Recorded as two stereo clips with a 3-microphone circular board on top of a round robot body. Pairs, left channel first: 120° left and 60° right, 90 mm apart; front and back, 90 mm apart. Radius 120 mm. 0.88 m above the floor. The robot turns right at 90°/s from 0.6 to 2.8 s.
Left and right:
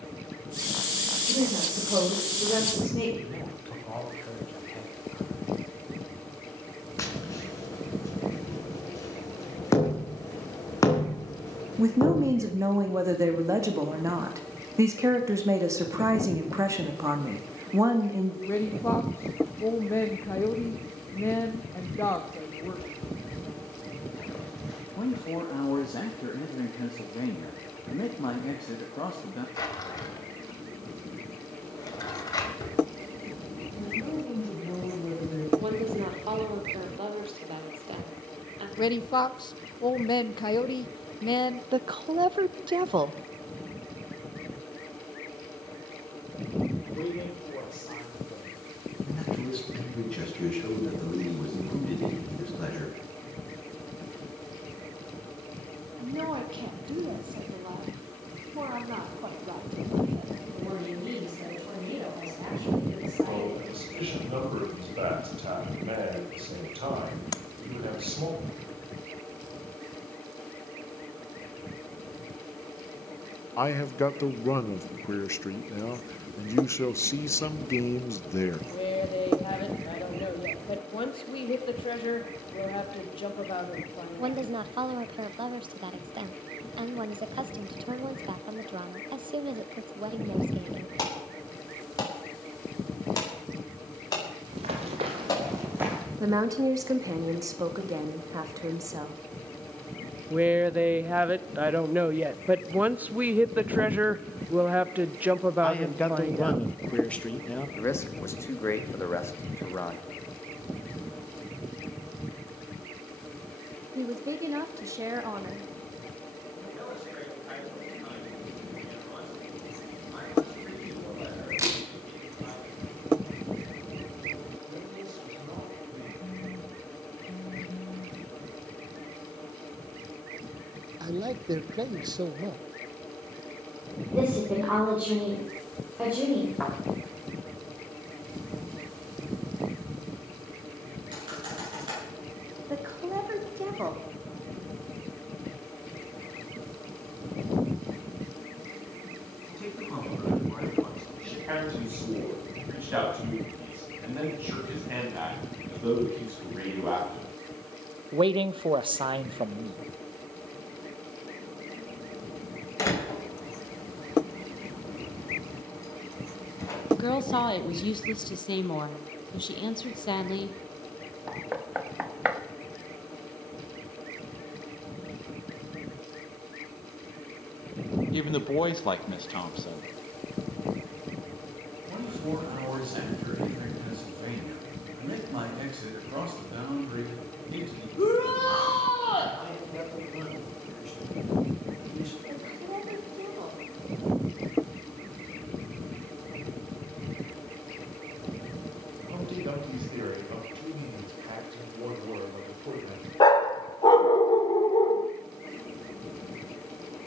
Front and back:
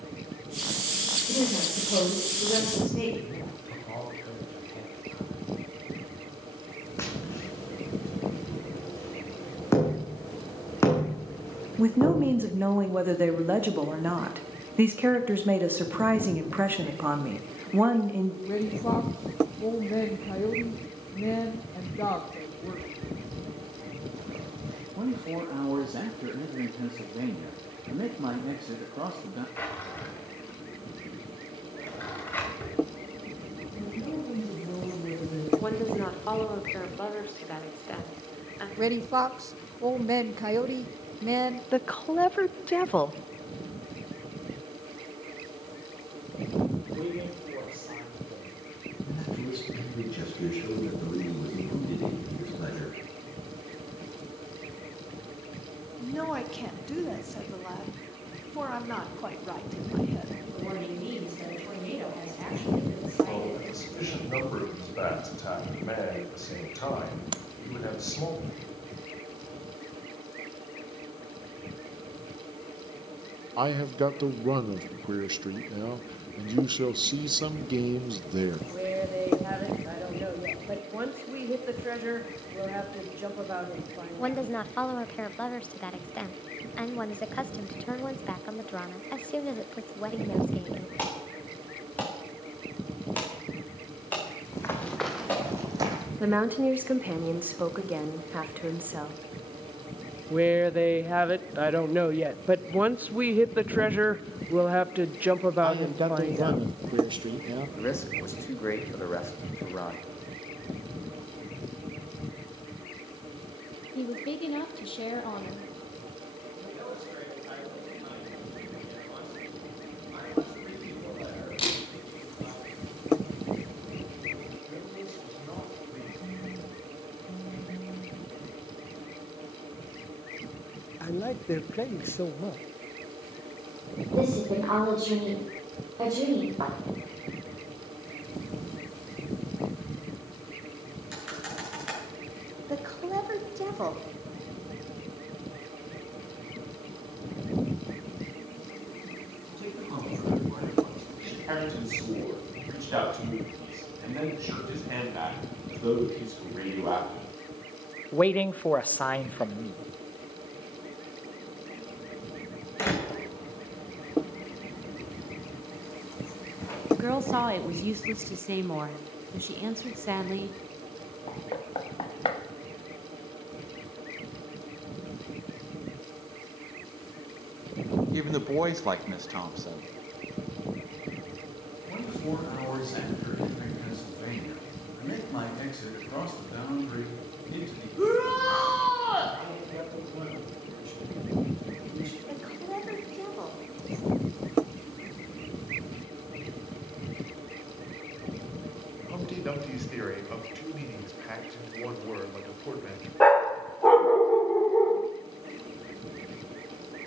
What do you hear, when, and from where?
1.3 s a woman speaking: 65° right, 5 m; by 3.1 s 70° left, 5 m
3.2 s a man speaking: 50° left, 4.5 m
7.0 s tapping: 65° left, 3 m
11.8 s a woman speaking: 115° right, 2.5 m
18.4 s a woman speaking: 55° left, 1.3 m
22.6 s footsteps: 145° left, 2 m; by 24.8 s 145° right, 2 m
25.0 s a man speaking: 160° left, 1.9 m
29.6 s a drawer: 70° left, 2 m
33.7 s a woman speaking: 50° left, 5 m
35.6 s a woman speaking: 70° right, 2.5 m
38.8 s a woman speaking: 140° left, 0.7 m
41.7 s a woman speaking: 75° right, 0.6 m
46.9 s a man speaking: 175° left, 3.5 m
49.1 s a man speaking: 40° left, 6.5 m
56.0 s a woman speaking: 90° right, 2.5 m
60.5 s a woman speaking: 105° right, 7.5 m
63.3 s a man speaking: 50° right, 5 m
67.3 s tapping: 160° left, 0.7 m
73.6 s a man speaking: 170° left, 0.7 m
78.7 s a woman speaking: 115° left, 2.5 m
84.2 s a woman speaking: 75° right, 0.8 m
91.0 s an alarm: 75° left, 4.5 m
94.5 s running footsteps: 55° right, 1.7 m; by 96.0 s 140° right, 2 m
96.2 s a woman speaking: 110° right, 1.5 m
100.3 s a woman speaking: 120° right, 0.7 m
105.6 s a man speaking: 165° right, 1.2 m
107.8 s a man speaking: 60° left, 1.9 m
114.0 s a woman speaking: 5° right, 1.8 m
116.6 s a man speaking: 145° right, 8.5 m
121.6 s a camera shutter: 5° right, 4.5 m
124.7 s a man speaking: 105° right, 6.5 m
126.2 s a phone buzzing: 45° left, 3 m
131.0 s a man speaking: 55° right, 0.7 m
134.1 s a woman speaking: 135° right, 5 m
136.6 s a thud: 150° right, 9 m
141.1 s typing on a keyboard: 100° right, 9.5 m
142.7 s a woman speaking: 125° right, 2 m
149.5 s a man speaking: 160° right, 8.5 m
151.5 s a man speaking: 125° right, 7.5 m
158.1 s a man speaking: 70° right, 0.7 m
162.8 s a door slam: 65° left, 3 m
166.9 s a woman speaking: 125° left, 1.4 m
171.3 s knocking: 10° left, 1.2 m
178.1 s a woman speaking: 135° left, 1.1 m
181.9 s a man speaking: 35° right, 5.5 m
188.0 s a shout: 90° left, 2.5 m
189.4 s a man speaking: 145° right, 9.5 m
192.3 s a woman speaking: 85° right, 3.5 m
199.1 s a man speaking: 90° right, 4 m
203.2 s a dog barking: 80° left, 1.2 m